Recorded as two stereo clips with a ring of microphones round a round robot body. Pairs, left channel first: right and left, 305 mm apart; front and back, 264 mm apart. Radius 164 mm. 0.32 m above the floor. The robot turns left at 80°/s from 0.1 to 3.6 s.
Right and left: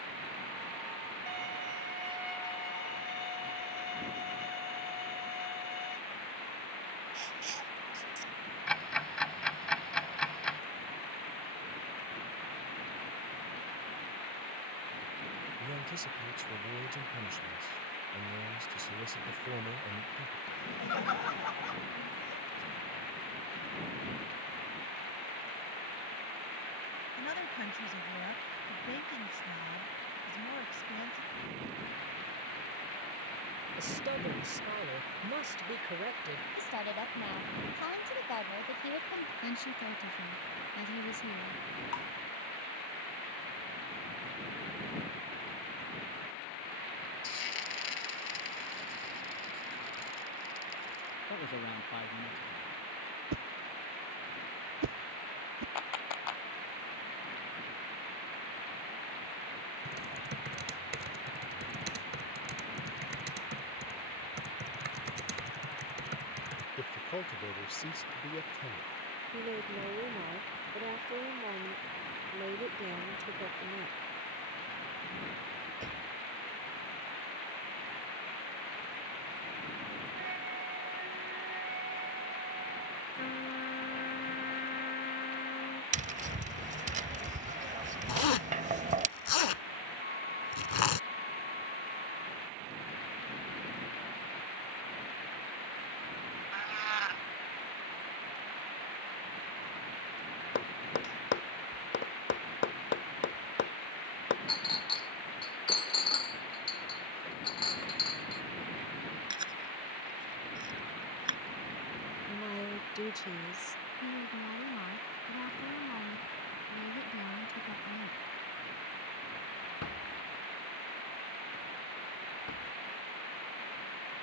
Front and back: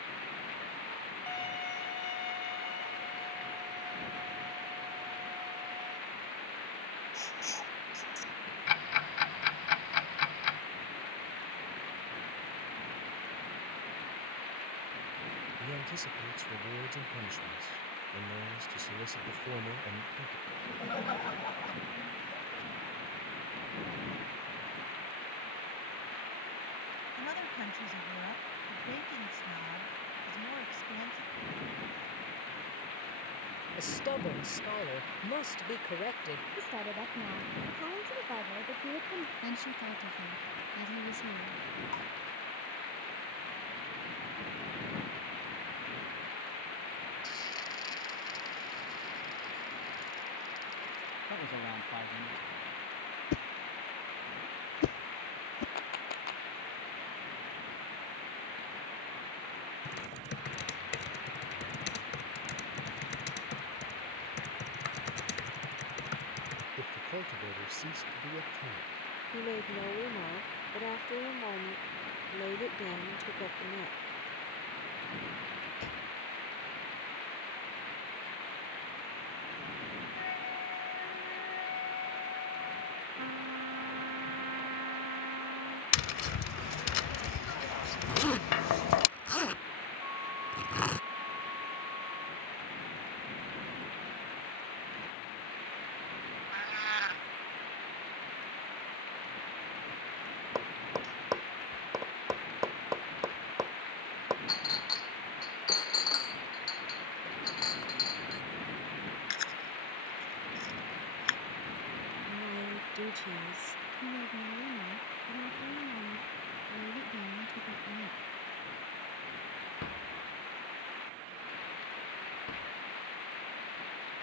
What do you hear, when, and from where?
1.3 s a violin: 85° left; by 6.0 s 105° right
7.1 s writing: 80° left
8.7 s ticking: 5° right
15.6 s a man speaking: 140° left
20.5 s laughter: 70° right
27.2 s a woman speaking: 40° right
33.8 s a man speaking: 50° left
36.6 s a woman speaking: 95° right
39.4 s a woman speaking: 45° right
41.9 s a pop: 50° right
47.2 s frying: 80° right
51.3 s a man speaking: 40° right
53.3 s a whoosh: 40° left
55.8 s a clap: 60° right
59.9 s typing on a keyboard: 40° left
66.8 s a man speaking: 155° right
69.3 s a woman speaking: 45° left
75.8 s a door slam: 25° left
80.1 s a flute: 35° left
83.2 s a trumpet: 155° right
85.9 s tapping: 25° left
88.1 s a zipper: 85° right
90.0 s a flute: 115° right
96.5 s a cat meowing: 130° left
100.5 s tapping: 110° right
104.5 s a clink: 45° right
109.3 s chewing: 15° left
112.3 s a woman speaking: 165° right
114.0 s a woman speaking: 65° right
119.8 s a thud: 50° right